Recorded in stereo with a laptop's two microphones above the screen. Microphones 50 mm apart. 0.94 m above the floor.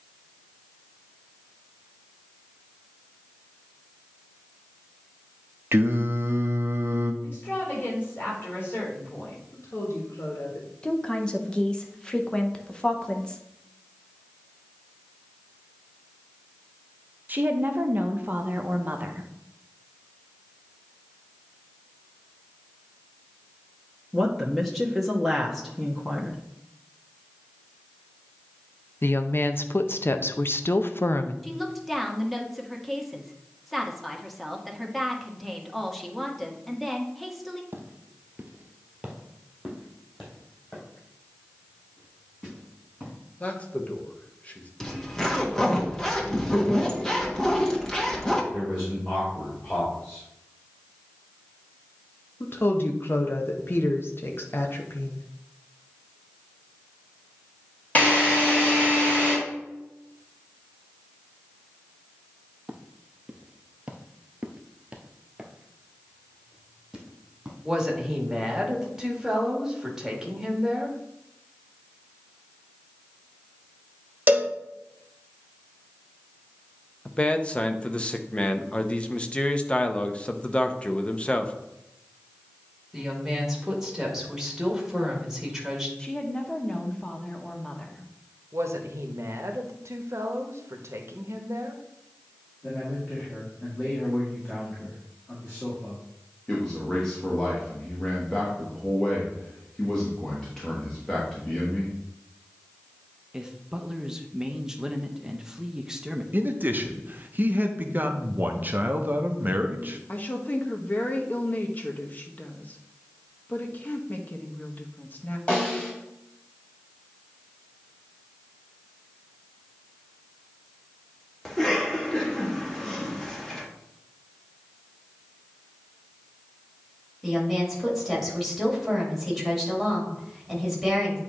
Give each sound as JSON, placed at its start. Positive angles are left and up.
{"t": 5.7, "sound": "singing", "side_deg": -55, "distance_m": 0.8}
{"t": 7.2, "sound": "a woman speaking", "side_deg": 45, "distance_m": 3.0}
{"t": 9.5, "sound": "a woman speaking", "side_deg": 60, "distance_m": 1.5}
{"t": 10.8, "sound": "a woman speaking", "side_deg": 20, "distance_m": 0.7}
{"t": 17.3, "sound": "a woman speaking", "side_deg": -35, "distance_m": 0.8}
{"t": 24.1, "sound": "a woman speaking", "side_deg": 0, "distance_m": 1.0}
{"t": 29.0, "sound": "a woman speaking", "side_deg": 50, "distance_m": 0.6}
{"t": 31.4, "sound": "a woman speaking", "side_deg": 0, "distance_m": 1.4}
{"t": 37.7, "sound": "footsteps", "side_deg": -45, "distance_m": 1.4}
{"t": 43.4, "sound": "a man speaking", "side_deg": 30, "distance_m": 1.0}
{"t": 44.8, "sound": "a zipper", "side_deg": 10, "distance_m": 1.3}
{"t": 48.5, "sound": "a man speaking", "side_deg": 20, "distance_m": 3.5}
{"t": 52.4, "sound": "a woman speaking", "side_deg": 50, "distance_m": 0.8}
{"t": 58.0, "sound": "a drill", "side_deg": 30, "distance_m": 2.0}
{"t": 62.7, "sound": "footsteps", "side_deg": -20, "distance_m": 1.4}
{"t": 67.7, "sound": "a woman speaking", "side_deg": -10, "distance_m": 1.3}
{"t": 74.3, "sound": "a cowbell", "side_deg": -40, "distance_m": 0.8}
{"t": 77.0, "sound": "a man speaking", "side_deg": 25, "distance_m": 0.5}
{"t": 82.9, "sound": "a woman speaking", "side_deg": -5, "distance_m": 1.5}
{"t": 86.0, "sound": "a woman speaking", "side_deg": 15, "distance_m": 1.3}
{"t": 88.5, "sound": "a woman speaking", "side_deg": -65, "distance_m": 1.0}
{"t": 92.6, "sound": "a man speaking", "side_deg": 15, "distance_m": 1.6}
{"t": 96.5, "sound": "a man speaking", "side_deg": 15, "distance_m": 1.1}
{"t": 103.3, "sound": "a man speaking", "side_deg": -10, "distance_m": 0.5}
{"t": 106.3, "sound": "a man speaking", "side_deg": -35, "distance_m": 0.7}
{"t": 110.1, "sound": "a woman speaking", "side_deg": 35, "distance_m": 1.2}
{"t": 115.5, "sound": "a snare drum", "side_deg": 25, "distance_m": 2.0}
{"t": 121.5, "sound": "a cough", "side_deg": 10, "distance_m": 1.3}
{"t": 127.2, "sound": "a woman speaking", "side_deg": 5, "distance_m": 2.0}